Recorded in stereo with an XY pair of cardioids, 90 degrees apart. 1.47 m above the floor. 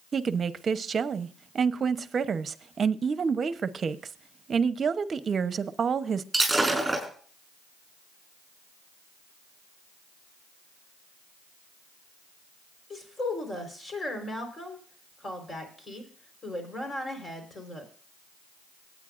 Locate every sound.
0.1 s a woman speaking: 50° right, 0.8 m
6.3 s breaking glass: 10° right, 6 m
12.9 s a woman speaking: 30° left, 4.5 m